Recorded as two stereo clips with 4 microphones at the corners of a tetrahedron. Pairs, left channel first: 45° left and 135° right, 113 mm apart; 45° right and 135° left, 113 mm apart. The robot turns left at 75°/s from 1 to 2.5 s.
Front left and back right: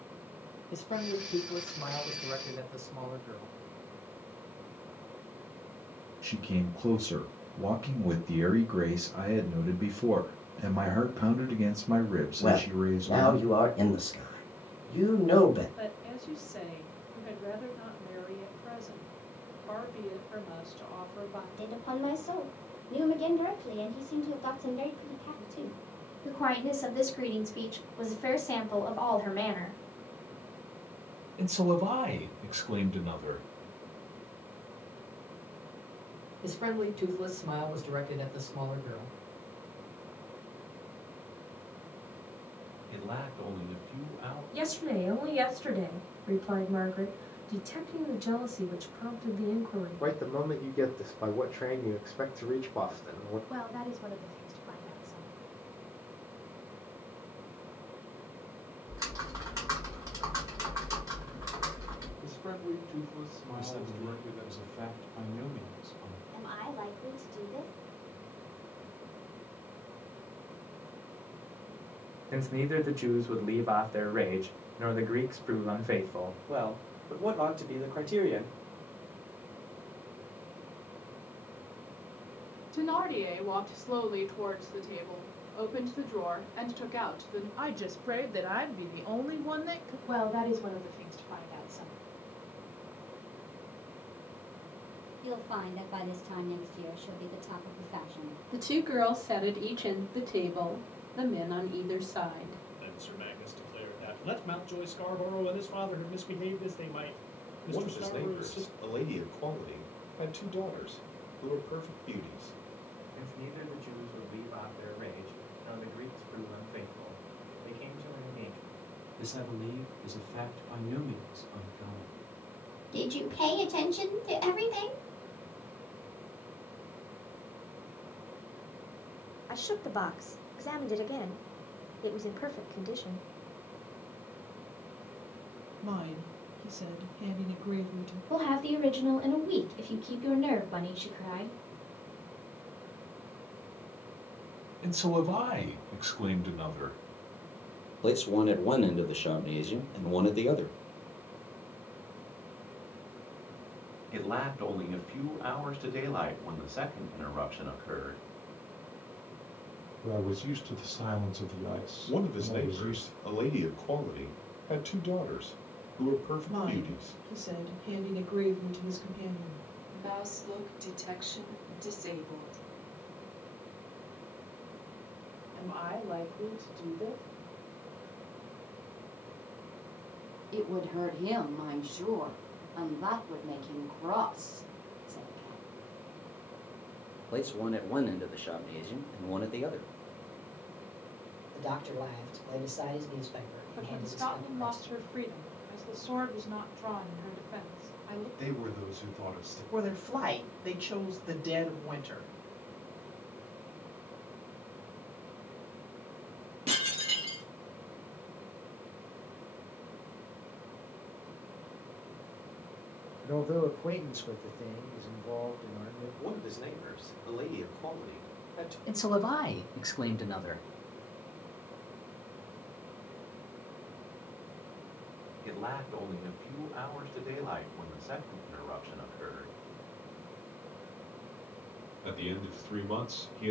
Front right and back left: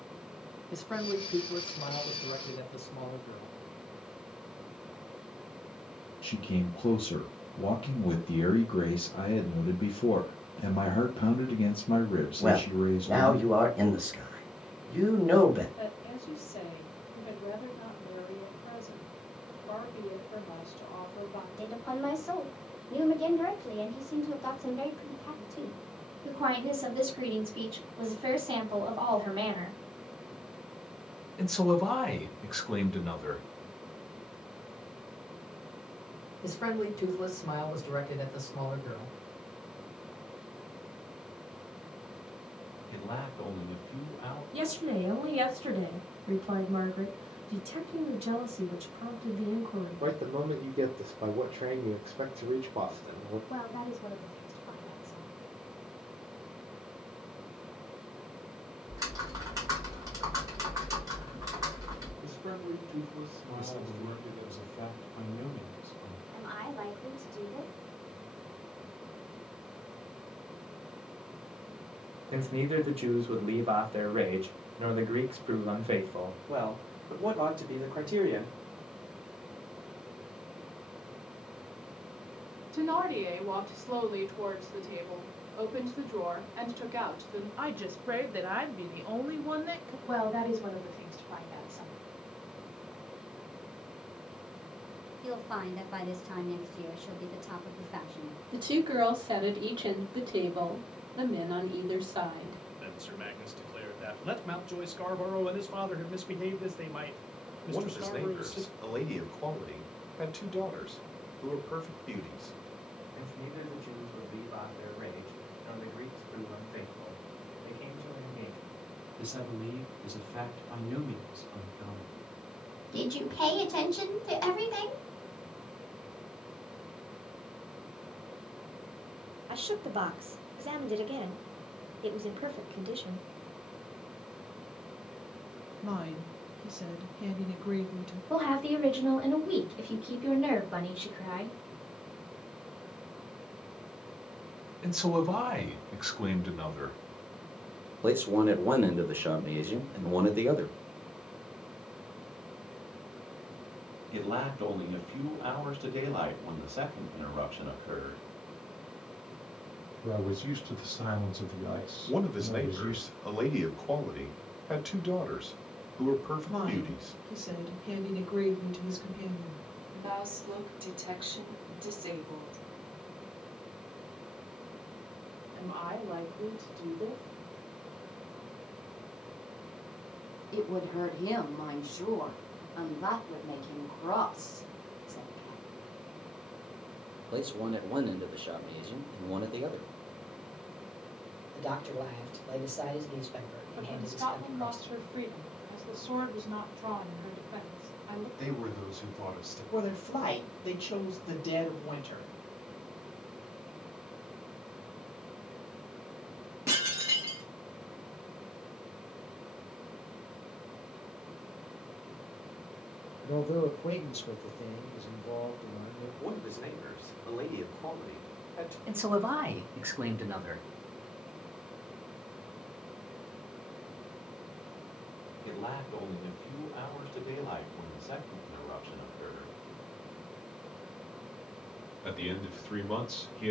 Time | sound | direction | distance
0.7 | a man speaking | 45° left | 0.6 m
6.2 | a man speaking | 75° right | 0.6 m
12.4 | a man speaking | 45° left | 1.0 m
15.8 | a woman speaking | 40° right | 1.1 m
21.6 | a woman speaking | 25° left | 1.2 m
26.2 | a woman speaking | 115° left | 1.0 m
31.4 | a man speaking | 130° right | 0.9 m
36.4 | a man speaking | 105° right | 1.3 m
42.9 | a man speaking | 90° right | 1.4 m
44.5 | a woman speaking | 160° left | 1.8 m
50.0 | a man speaking | 120° left | 0.6 m
53.5 | a woman speaking | 45° right | 1.0 m
58.9 | typing on a keyboard | straight behind | 1.1 m
62.2 | a man speaking | 145° left | 0.7 m
63.5 | a man speaking | 50° right | 1.8 m
66.3 | a woman speaking | 130° right | 1.9 m
72.3 | a man speaking | 165° left | 0.9 m
76.5 | a man speaking | straight behind | 1.3 m
82.7 | a woman speaking | 90° left | 0.8 m
87.6 | a woman speaking | 175° right | 0.5 m
90.1 | a woman speaking | 150° right | 2.0 m
95.2 | a woman speaking | 140° right | 0.8 m
98.5 | a woman speaking | 170° left | 1.0 m
102.8 | a man speaking | 50° left | 0.7 m
107.7 | a man speaking | 45° left | 0.8 m
113.2 | a man speaking | 145° right | 1.6 m
119.2 | a man speaking | 150° right | 1.5 m
122.9 | a woman speaking | 10° left | 1.2 m
129.5 | a woman speaking | 105° left | 0.5 m
135.8 | a woman speaking | 140° right | 0.7 m
138.3 | a woman speaking | 145° right | 1.8 m
144.8 | a man speaking | 140° right | 0.8 m
148.0 | a man speaking | 65° left | 0.6 m
154.1 | a man speaking | 155° left | 1.3 m
160.0 | a man speaking | straight behind | 1.6 m
162.1 | a man speaking | 45° left | 0.8 m
166.5 | a woman speaking | 140° right | 1.8 m
169.9 | a woman speaking | 175° left | 1.4 m
175.6 | a woman speaking | 175° left | 1.1 m
180.5 | a woman speaking | 90° right | 0.9 m
187.3 | a man speaking | 115° left | 0.6 m
191.5 | a man speaking | 140° right | 1.8 m
193.8 | a woman speaking | 165° left | 1.0 m
198.4 | a man speaking | 135° right | 1.9 m
199.7 | a woman speaking | 60° right | 1.3 m
206.7 | dishes clattering | 160° right | 1.1 m
213.2 | a man speaking | 25° right | 0.8 m
216.2 | a man speaking | 20° left | 1.0 m
218.9 | a man speaking | 80° left | 0.5 m
225.4 | a man speaking | 70° right | 1.4 m
232.0 | a man speaking | 130° right | 1.6 m